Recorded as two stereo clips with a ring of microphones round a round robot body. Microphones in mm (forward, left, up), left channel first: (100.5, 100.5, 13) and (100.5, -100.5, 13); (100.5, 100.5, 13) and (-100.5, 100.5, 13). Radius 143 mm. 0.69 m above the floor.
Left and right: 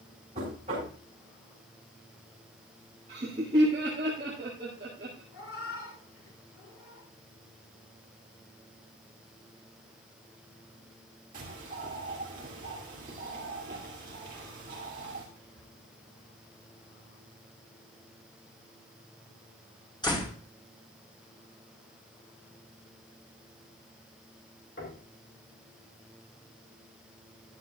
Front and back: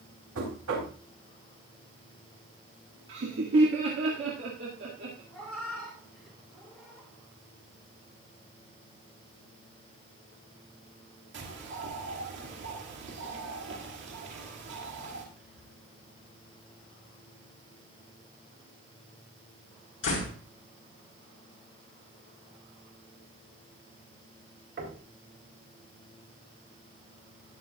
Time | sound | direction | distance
0.3 | knocking | 155° right | 4 m
3.1 | laughter | 150° right | 2.0 m
5.3 | a cat meowing | 85° left | 9 m
11.3 | a bird | 145° right | 2 m
15.3 | whispering | 130° right | 3 m
20.0 | a door slam | 20° left | 3 m
24.8 | knocking | 150° left | 3.5 m